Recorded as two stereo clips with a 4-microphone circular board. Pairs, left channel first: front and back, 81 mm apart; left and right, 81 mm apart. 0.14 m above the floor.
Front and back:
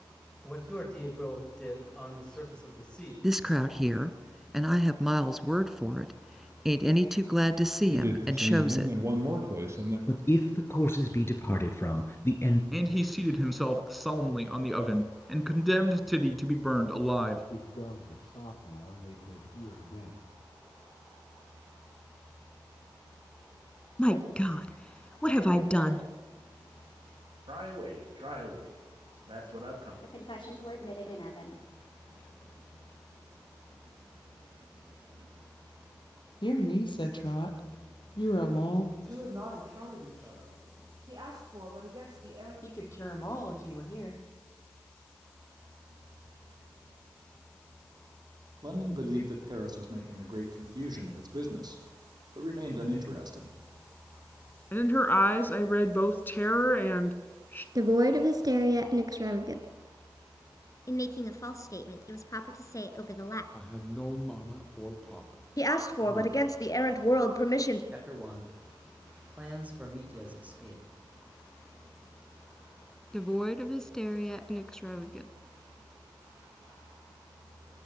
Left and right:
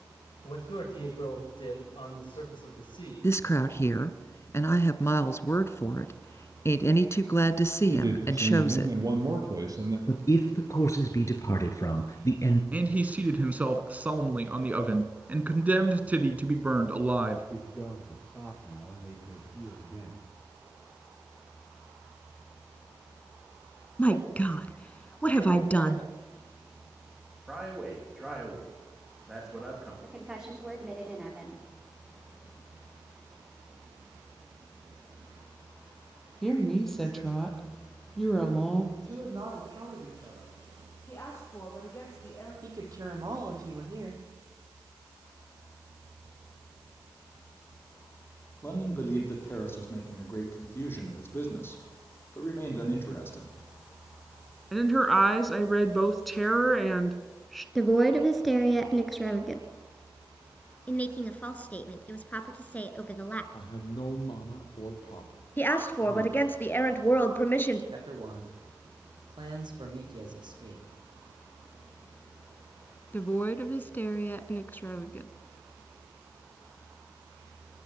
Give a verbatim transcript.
What Stuart Gabriel did on the surface of the sea. This crowd here, and I have Miles' word for it, ain't any too glad to see him, and shows it. One more place, and but if the courses be departed from, the end... And he seated himself solemnly on the oven, and condemned Titty to be burned alive. My God, what have I done? Try away, try away. That's what I've come to. The confessions were admitted in Evan. Hear me, said Trot. You are alone. Two are not in front of each other. He asked for what against the end. He could cure them all if he were here. Fleming believed that Paris was making a great confusion of its business, but remained uninterested. And in her eyes I read both terror and... devoid of hysteria and extravagance. In making a false statement, it was proper to say it over the lap. I have no mama or papa. He asked for, but against the errant world, permission. Chapter one. Plans for Mikia's escape. Devoid of hysteria and extravagance.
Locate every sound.
0.4 s a man speaking: 80° left, 9.5 m
3.2 s a woman speaking: 100° left, 1.3 m
7.9 s a man speaking: 125° right, 3.5 m
10.1 s a man speaking: 50° left, 2.0 m
12.7 s a man speaking: 90° right, 1.3 m
17.5 s a man speaking: 5° left, 7 m
24.0 s a woman speaking: 55° left, 1.4 m
27.5 s a man speaking: 175° right, 9 m
30.0 s a woman speaking: 10° right, 8 m
36.4 s a woman speaking: 5° left, 4 m
38.9 s a woman speaking: 125° right, 7.5 m
41.1 s a woman speaking: 150° left, 5 m
42.6 s a woman speaking: 50° right, 5.5 m
48.6 s a man speaking: 150° left, 6.5 m
54.7 s a woman speaking: straight ahead, 1.3 m
57.8 s a woman speaking: straight behind, 1.7 m
60.9 s a woman speaking: 25° left, 2 m
63.5 s a man speaking: 85° left, 5 m
65.6 s a woman speaking: 30° left, 2 m
67.9 s a man speaking: 105° right, 6.5 m
73.1 s a woman speaking: 75° left, 1.1 m